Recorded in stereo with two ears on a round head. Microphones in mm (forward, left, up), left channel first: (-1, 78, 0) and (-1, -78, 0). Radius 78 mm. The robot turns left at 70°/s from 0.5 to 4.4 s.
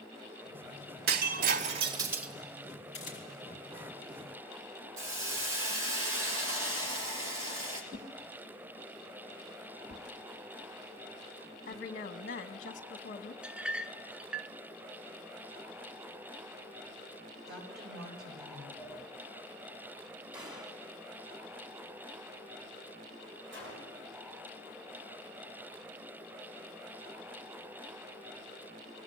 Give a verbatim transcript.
Every now and then, just before we... Doctor Montalban.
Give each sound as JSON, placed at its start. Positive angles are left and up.
{"t": 1.1, "sound": "breaking glass", "azimuth_deg": -90, "distance_m": 1.8}
{"t": 2.9, "sound": "a camera shutter", "side_deg": 65, "distance_m": 5.0}
{"t": 5.0, "sound": "a hiss", "side_deg": -85, "distance_m": 3.0}
{"t": 7.9, "sound": "a whoosh", "side_deg": -25, "distance_m": 1.9}
{"t": 11.7, "sound": "a woman speaking", "side_deg": 45, "distance_m": 2.0}
{"t": 13.4, "sound": "a clink", "side_deg": -5, "distance_m": 0.5}
{"t": 17.5, "sound": "a woman speaking", "side_deg": -65, "distance_m": 10.0}
{"t": 18.8, "sound": "a sliding door", "side_deg": -25, "distance_m": 1.7}
{"t": 20.3, "sound": "a gunshot", "side_deg": -25, "distance_m": 2.0}
{"t": 23.5, "sound": "a gunshot", "side_deg": -75, "distance_m": 6.0}